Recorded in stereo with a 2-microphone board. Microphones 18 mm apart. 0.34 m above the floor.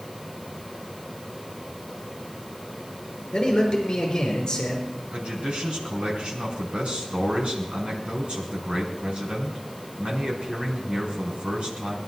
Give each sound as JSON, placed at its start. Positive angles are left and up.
{"t": 3.3, "sound": "a man speaking", "side_deg": 30, "distance_m": 4.5}
{"t": 5.1, "sound": "a man speaking", "side_deg": -70, "distance_m": 4.0}